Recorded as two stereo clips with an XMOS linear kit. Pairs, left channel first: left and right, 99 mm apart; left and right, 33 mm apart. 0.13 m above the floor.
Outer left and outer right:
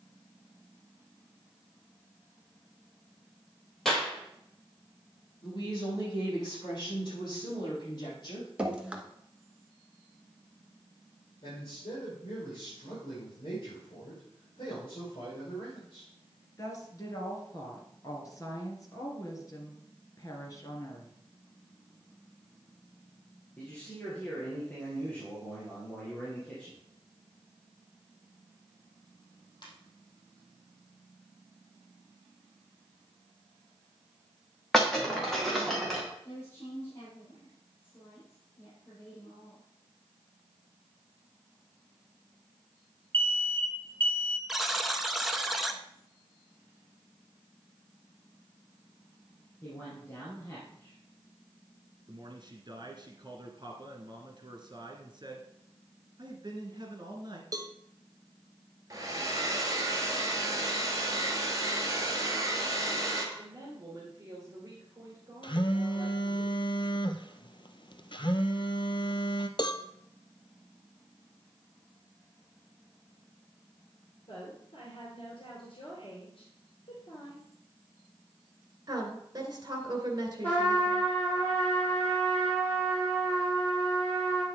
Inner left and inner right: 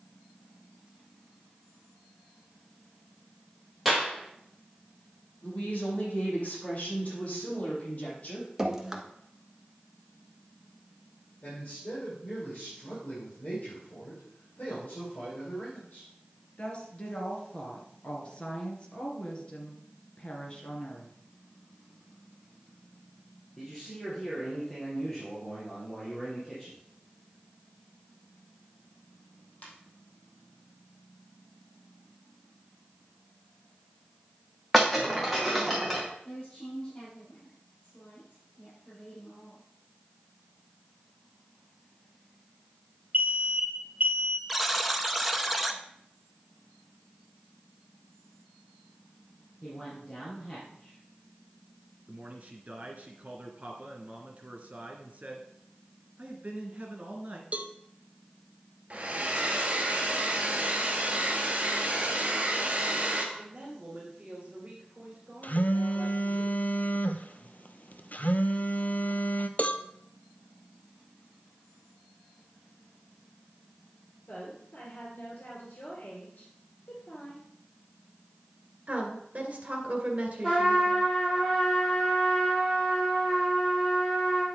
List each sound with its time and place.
3.9 s a clap: 5° left (ahead or behind), 3 m
5.4 s a woman speaking: 50° left (ahead or behind), 5.5 m
8.6 s dripping: 10° right (ahead or behind), 1.3 m
11.4 s a man speaking: 55° left (ahead or behind), 6 m
16.6 s a woman speaking: 35° left (ahead or behind), 2 m
23.6 s a man speaking: 15° left (ahead or behind), 2.5 m
29.6 s a ringtone: 45° left (ahead or behind), 3 m
34.7 s breaking glass: 5° left (ahead or behind), 3.5 m
36.2 s a woman speaking: 25° left (ahead or behind), 4.5 m
43.1 s an alarm: 50° right (ahead or behind), 2 m
44.5 s a buzzer: centre (ahead or behind), 0.8 m
49.6 s a man speaking: 25° left (ahead or behind), 3 m
52.1 s a man speaking: 45° right (ahead or behind), 2.0 m
57.5 s a cowbell: 40° right (ahead or behind), 0.8 m
58.9 s a hair dryer: 35° right (ahead or behind), 1.5 m
63.4 s a woman speaking: 30° right (ahead or behind), 3.5 m
65.4 s a phone buzzing: 55° left (ahead or behind), 0.6 m
69.6 s a cowbell: 50° left (ahead or behind), 0.5 m
74.3 s a woman speaking: 60° left (ahead or behind), 2 m
78.9 s a woman speaking: 40° right (ahead or behind), 2 m
80.4 s a trumpet: 20° left (ahead or behind), 4.5 m